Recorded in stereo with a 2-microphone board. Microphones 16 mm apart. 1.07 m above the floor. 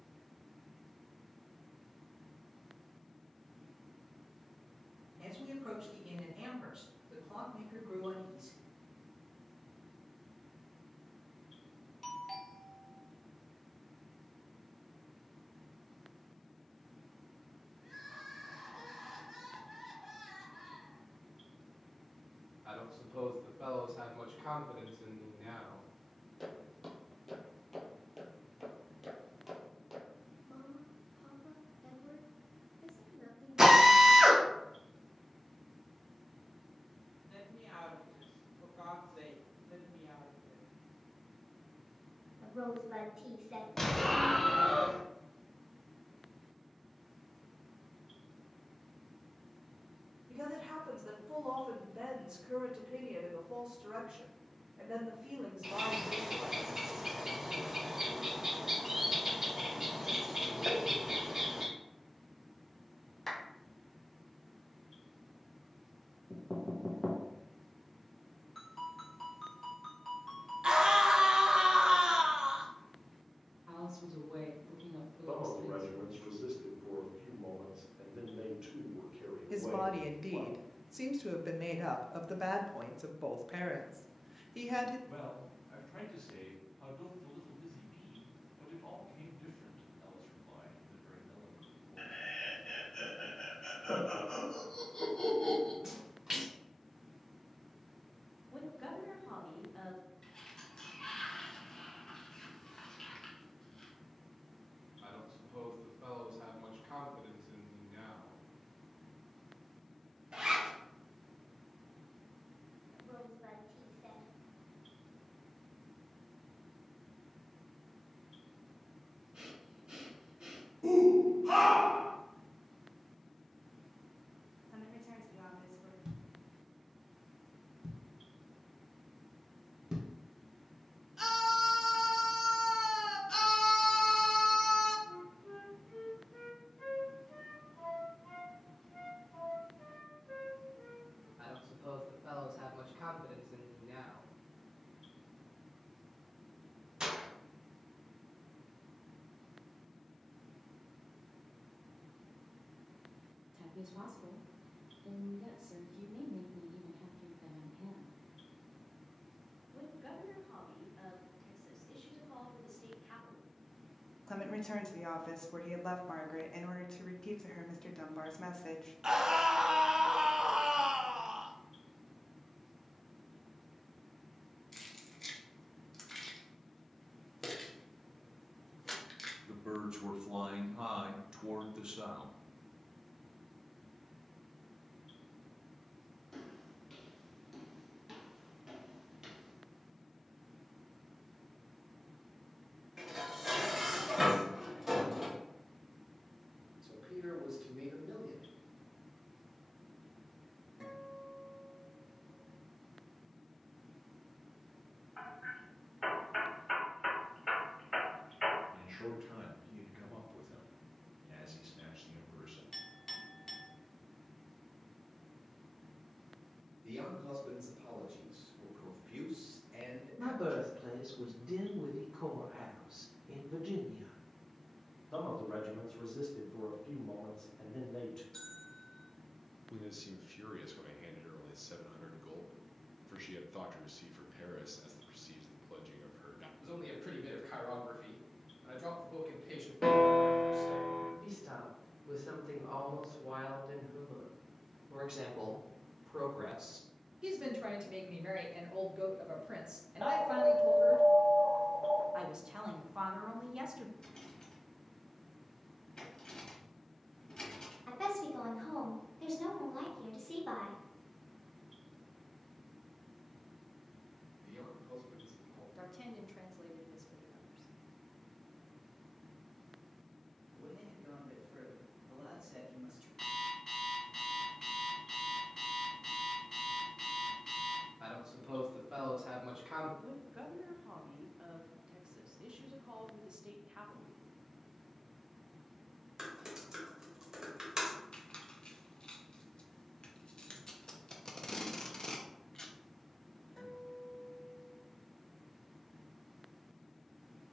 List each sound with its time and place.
5.2 s a man speaking: 50° right (ahead or behind), 1.7 m
12.0 s a doorbell: 20° left (ahead or behind), 0.8 m
17.8 s crying: 20° right (ahead or behind), 1.1 m
22.6 s a man speaking: 75° right (ahead or behind), 1.7 m
26.4 s footsteps: 15° left (ahead or behind), 1.5 m; by 30.1 s 15° right (ahead or behind), 1.4 m
30.4 s a woman speaking: 30° left (ahead or behind), 0.6 m
33.6 s a drill: 45° right (ahead or behind), 1.1 m
37.3 s a woman speaking: 25° left (ahead or behind), 1.2 m
42.4 s a woman speaking: 50° right (ahead or behind), 2 m
43.8 s an explosion: 25° left (ahead or behind), 0.9 m
50.3 s a woman speaking: 70° right (ahead or behind), 1.6 m
55.6 s a bird: 35° right (ahead or behind), 1.4 m
60.7 s tapping: 30° right (ahead or behind), 0.6 m
63.3 s a clap: 20° left (ahead or behind), 1.1 m
66.3 s knocking: 60° left (ahead or behind), 0.7 m
68.5 s a ringtone: 25° left (ahead or behind), 1.1 m
70.6 s a scream: 55° right (ahead or behind), 0.7 m
73.7 s a woman speaking: 60° right (ahead or behind), 2 m
75.3 s a man speaking: 50° right (ahead or behind), 1.5 m
79.5 s a woman speaking: 5° right (ahead or behind), 0.5 m
85.1 s a man speaking: 65° left (ahead or behind), 1.4 m
92.0 s laughter: 50° left (ahead or behind), 1.1 m
95.8 s a splash: 30° right (ahead or behind), 1.5 m
98.5 s a woman speaking: 25° left (ahead or behind), 1.1 m
100.2 s a sliding door: 35° left (ahead or behind), 0.8 m
105.0 s a man speaking: 65° right (ahead or behind), 1.3 m
110.3 s a zipper: 60° right (ahead or behind), 0.8 m
112.9 s a woman speaking: 65° right (ahead or behind), 2 m
119.3 s breathing: 75° right (ahead or behind), 1.7 m
120.8 s a shout: centre (ahead or behind), 0.7 m
124.7 s a woman speaking: 20° left (ahead or behind), 1.1 m
126.0 s a thud: 35° right (ahead or behind), 0.8 m
131.2 s a scream: 20° right (ahead or behind), 0.9 m
133.3 s a scream: 50° left (ahead or behind), 0.9 m
135.1 s a flute: 30° left (ahead or behind), 0.9 m
141.4 s a man speaking: 70° right (ahead or behind), 1.0 m
147.0 s breaking glass: 50° right (ahead or behind), 0.8 m
153.5 s a woman speaking: 65° right (ahead or behind), 1.8 m
159.7 s a woman speaking: 30° left (ahead or behind), 1.4 m
164.3 s a woman speaking: 35° left (ahead or behind), 0.6 m
169.0 s a scream: 45° right (ahead or behind), 0.5 m
174.7 s keys jangling: 15° left (ahead or behind), 0.6 m
179.5 s a man speaking: 50° right (ahead or behind), 0.7 m
186.3 s footsteps: 30° left (ahead or behind), 1.8 m; by 189.5 s 45° right (ahead or behind), 1.9 m
193.0 s dishes clattering: 15° right (ahead or behind), 1.1 m
196.8 s a man speaking: 30° right (ahead or behind), 1.3 m
200.8 s a guitar: 40° right (ahead or behind), 1.3 m
205.2 s hammering: 10° left (ahead or behind), 1.5 m
208.7 s a man speaking: 35° right (ahead or behind), 0.7 m
212.7 s a clink: 10° left (ahead or behind), 0.7 m
216.8 s a man speaking: 80° right, 1.9 m
220.2 s a woman speaking: 65° right (ahead or behind), 0.8 m
225.1 s a man speaking: 45° left (ahead or behind), 1.1 m
228.3 s a bell: 45° left (ahead or behind), 1.0 m
229.7 s a man speaking: centre (ahead or behind), 0.5 m
236.6 s a man speaking: centre (ahead or behind), 1.6 m
239.8 s a piano: 15° left (ahead or behind), 0.5 m
241.2 s a woman speaking: 25° left (ahead or behind), 1.5 m
244.9 s a man speaking: 40° right (ahead or behind), 1.4 m
247.2 s a woman speaking: 60° right (ahead or behind), 0.9 m
250.0 s an alarm: 25° right (ahead or behind), 0.9 m
252.1 s a woman speaking: 55° right (ahead or behind), 0.6 m
254.0 s a rattle: 50° left (ahead or behind), 1.2 m
257.9 s a woman speaking: 15° left (ahead or behind), 1.4 m
264.4 s a man speaking: 50° right (ahead or behind), 2.0 m
265.8 s a woman speaking: 5° left (ahead or behind), 0.7 m
270.5 s a man speaking: 75° right (ahead or behind), 1.7 m
273.2 s an alarm clock: 35° left (ahead or behind), 1.7 m
278.0 s a man speaking: 50° right (ahead or behind), 1.2 m
280.0 s a woman speaking: 70° right (ahead or behind), 0.7 m
286.2 s typing on a keyboard: 35° right (ahead or behind), 1.1 m
288.1 s a squeak: 85° left, 0.5 m
290.7 s tape being pulled: 45° left (ahead or behind), 0.6 m
293.6 s a guitar: 25° left (ahead or behind), 1.6 m